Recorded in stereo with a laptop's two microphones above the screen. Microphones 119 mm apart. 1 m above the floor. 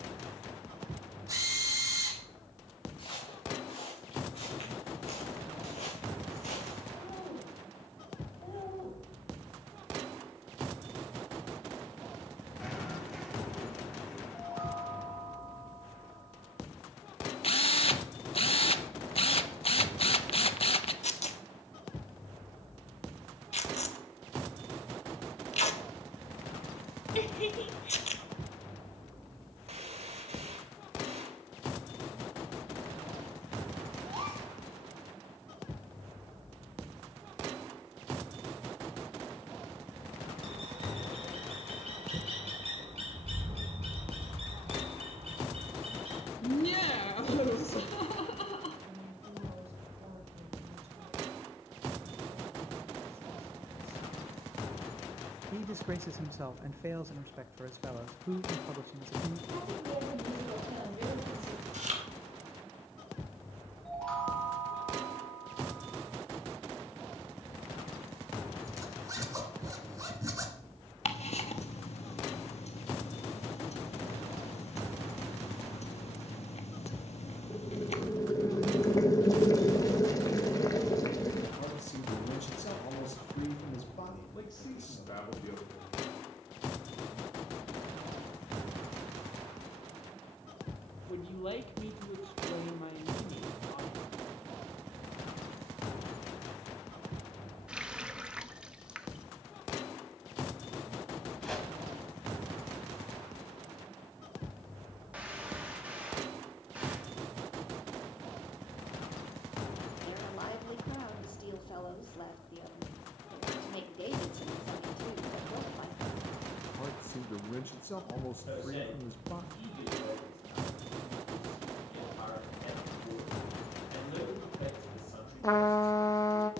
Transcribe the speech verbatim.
Yes. I mean, who knows? Before we get into it, before we even discuss every single He disgraces himself and fails in respect for his fellows, who, in publishing his opinion, practically every musical film really consists. Heart seemed to wrench itself almost free from his body. Like Satan babbled the other day. Would you like me to explain my meaning, Aina? They're a lively crowd, the Steel Fellows, laughed the other. They want to make David some misery too, but he'll fight them. Heart seemed to wrench itself almost so free said, from his body. He do work this night until you see to get hard heading forward, and look at the place the sentry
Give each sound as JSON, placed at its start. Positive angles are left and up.
{"t": 1.3, "sound": "a drill", "side_deg": -30, "distance_m": 3.0}
{"t": 3.0, "sound": "footsteps", "side_deg": 45, "distance_m": 6.0}
{"t": 6.9, "sound": "a woman speaking", "side_deg": 45, "distance_m": 4.0}
{"t": 12.6, "sound": "knocking", "side_deg": 0, "distance_m": 2.5}
{"t": 14.3, "sound": "a chime", "side_deg": -20, "distance_m": 3.0}
{"t": 17.4, "sound": "a drill", "side_deg": 55, "distance_m": 0.7}
{"t": 21.0, "sound": "tearing paper", "side_deg": 65, "distance_m": 1.0}
{"t": 27.1, "sound": "a giggle", "side_deg": 85, "distance_m": 0.8}
{"t": 29.7, "sound": "a gunshot", "side_deg": -65, "distance_m": 1.6}
{"t": 34.0, "sound": "a gasp", "side_deg": -45, "distance_m": 2.0}
{"t": 40.4, "sound": "a bird", "side_deg": -60, "distance_m": 3.5}
{"t": 46.4, "sound": "laughter", "side_deg": 55, "distance_m": 1.2}
{"t": 48.9, "sound": "a woman speaking", "side_deg": -60, "distance_m": 4.0}
{"t": 55.5, "sound": "a man speaking", "side_deg": -20, "distance_m": 0.5}
{"t": 59.5, "sound": "a woman speaking", "side_deg": -55, "distance_m": 2.5}
{"t": 61.7, "sound": "chewing", "side_deg": -85, "distance_m": 2.0}
{"t": 63.9, "sound": "a chime", "side_deg": 5, "distance_m": 2.0}
{"t": 68.7, "sound": "a zipper", "side_deg": -25, "distance_m": 2.5}
{"t": 71.0, "sound": "ticking", "side_deg": 65, "distance_m": 1.1}
{"t": 77.5, "sound": "boiling", "side_deg": 30, "distance_m": 1.2}
{"t": 81.6, "sound": "a man speaking", "side_deg": 75, "distance_m": 2.5}
{"t": 84.3, "sound": "a man speaking", "side_deg": 35, "distance_m": 3.0}
{"t": 91.1, "sound": "a man speaking", "side_deg": 55, "distance_m": 1.2}
{"t": 97.7, "sound": "a running tap", "side_deg": -10, "distance_m": 0.8}
{"t": 101.4, "sound": "a whoosh", "side_deg": 5, "distance_m": 1.7}
{"t": 105.1, "sound": "a gunshot", "side_deg": -10, "distance_m": 2.5}
{"t": 110.0, "sound": "a woman speaking", "side_deg": 45, "distance_m": 1.9}
{"t": 116.8, "sound": "a man speaking", "side_deg": 15, "distance_m": 0.6}
{"t": 118.5, "sound": "a man speaking", "side_deg": 55, "distance_m": 5.5}
{"t": 125.4, "sound": "a trumpet", "side_deg": 25, "distance_m": 0.9}